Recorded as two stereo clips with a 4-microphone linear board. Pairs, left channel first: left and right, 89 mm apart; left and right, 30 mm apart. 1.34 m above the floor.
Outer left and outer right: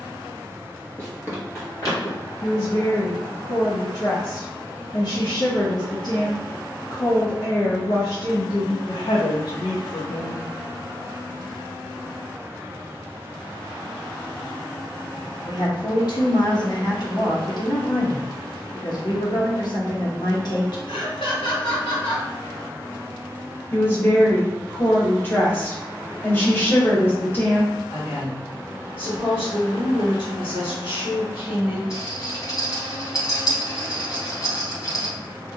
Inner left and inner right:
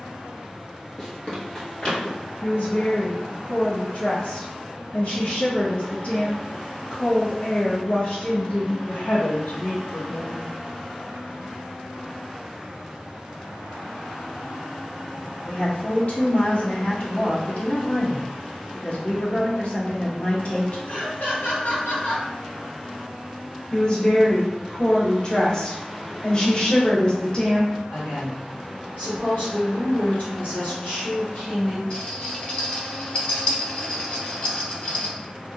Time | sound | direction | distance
1.0 | running footsteps | 20° left (ahead or behind) | 1.3 m
2.4 | a woman speaking | 50° left (ahead or behind) | 0.6 m
8.9 | a woman speaking | 85° left | 0.7 m
15.5 | a woman speaking | 55° left (ahead or behind) | 0.9 m
20.9 | laughter | 80° left | 1.0 m
23.7 | a woman speaking | 25° left (ahead or behind) | 1.0 m
27.9 | a woman speaking | 85° left | 1.5 m
31.9 | a rattle | 45° left (ahead or behind) | 1.8 m